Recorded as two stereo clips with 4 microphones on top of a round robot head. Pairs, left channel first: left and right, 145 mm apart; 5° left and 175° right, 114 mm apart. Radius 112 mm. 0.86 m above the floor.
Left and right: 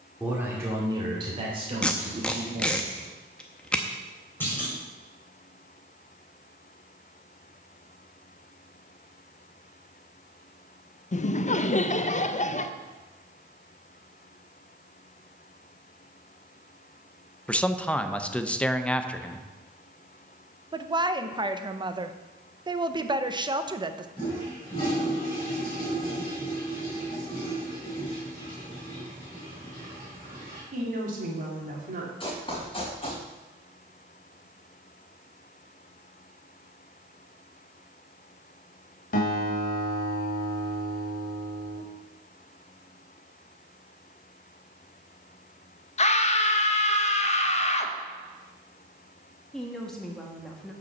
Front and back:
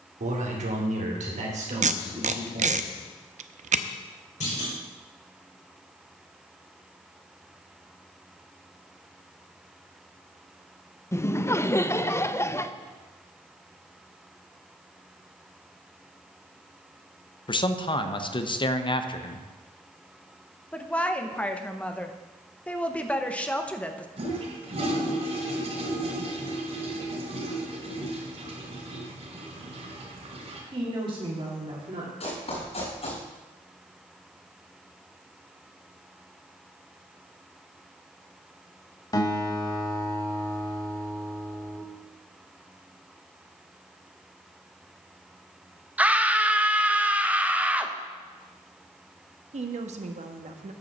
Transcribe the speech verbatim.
Or I draw nearer to that stone's which you point. For some time I stood staring after him. But why? Inquired her mother. They will be better sheltered at the... He knows me well enough not... He knows me well enough not...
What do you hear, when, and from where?
0.2 s a man speaking: 175° right, 2 m; by 2.8 s 135° right, 4 m
1.8 s tape being pulled: 175° left, 0.5 m
4.4 s a clunk: 15° left, 5 m
11.1 s laughter: 70° left, 0.6 m
17.5 s a man speaking: 10° left, 0.9 m
20.7 s a woman speaking: 65° right, 0.8 m
24.2 s a toilet flushing: 160° left, 3.5 m
30.7 s a woman speaking: 125° right, 2.5 m
32.2 s running footsteps: 35° left, 5.5 m; by 33.2 s 40° left, 4.5 m
39.1 s a guitar: 65° left, 2.5 m
46.0 s a scream: 110° left, 1.1 m
49.5 s a woman speaking: 175° left, 1.2 m